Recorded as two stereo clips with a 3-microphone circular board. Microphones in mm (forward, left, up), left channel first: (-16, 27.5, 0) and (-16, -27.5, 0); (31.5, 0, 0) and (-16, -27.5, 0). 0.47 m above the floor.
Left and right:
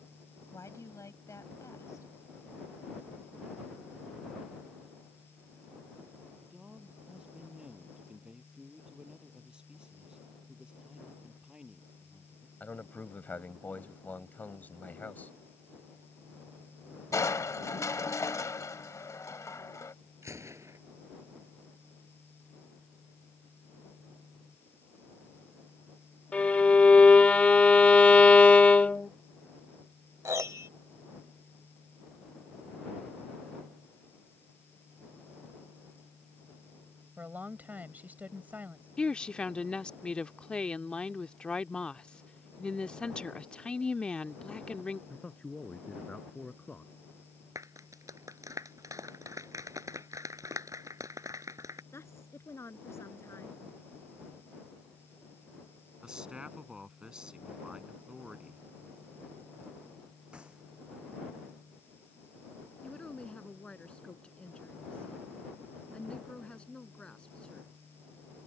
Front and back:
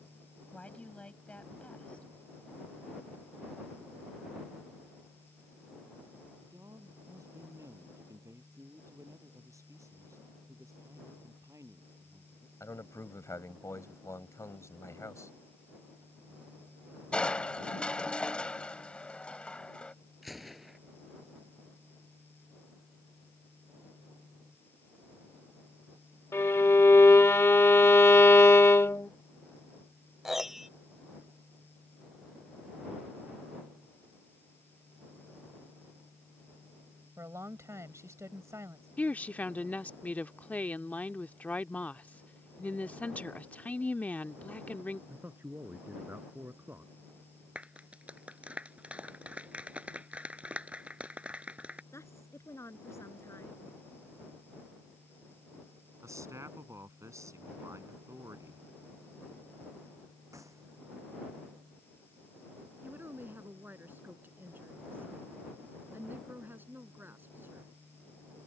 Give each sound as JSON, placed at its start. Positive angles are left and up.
{"t": 0.5, "sound": "a woman speaking", "azimuth_deg": 95}
{"t": 6.4, "sound": "a man speaking", "azimuth_deg": -165}
{"t": 12.6, "sound": "a man speaking", "azimuth_deg": 35}
{"t": 17.1, "sound": "crushing", "azimuth_deg": 100}
{"t": 20.2, "sound": "a gunshot", "azimuth_deg": -60}
{"t": 26.3, "sound": "a violin", "azimuth_deg": 30}
{"t": 30.2, "sound": "a piano", "azimuth_deg": -65}
{"t": 37.2, "sound": "a woman speaking", "azimuth_deg": -145}
{"t": 39.0, "sound": "a woman speaking", "azimuth_deg": 40}
{"t": 45.1, "sound": "a man speaking", "azimuth_deg": 160}
{"t": 47.5, "sound": "a clap", "azimuth_deg": -85}
{"t": 51.9, "sound": "a woman speaking", "azimuth_deg": 55}
{"t": 56.0, "sound": "a man speaking", "azimuth_deg": -165}
{"t": 60.3, "sound": "a gunshot", "azimuth_deg": -160}
{"t": 62.8, "sound": "a woman speaking", "azimuth_deg": 160}